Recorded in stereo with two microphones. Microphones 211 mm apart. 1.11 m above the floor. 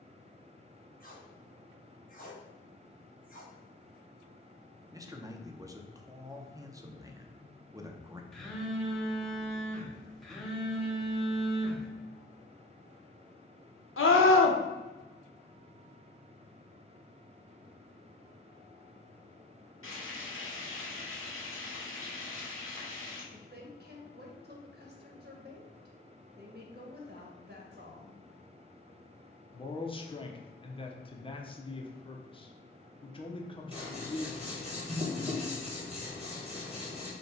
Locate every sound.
1.0 s tape being pulled: 40° left (ahead or behind), 1.1 m
4.9 s a man speaking: 15° right (ahead or behind), 0.5 m
8.3 s a phone buzzing: centre (ahead or behind), 1.0 m
14.0 s a scream: 80° left, 0.9 m
19.8 s frying: 85° left, 1.6 m
23.3 s a woman speaking: 50° right (ahead or behind), 1.1 m
29.5 s a man speaking: 25° left (ahead or behind), 0.7 m
33.7 s scissors: 30° right (ahead or behind), 1.4 m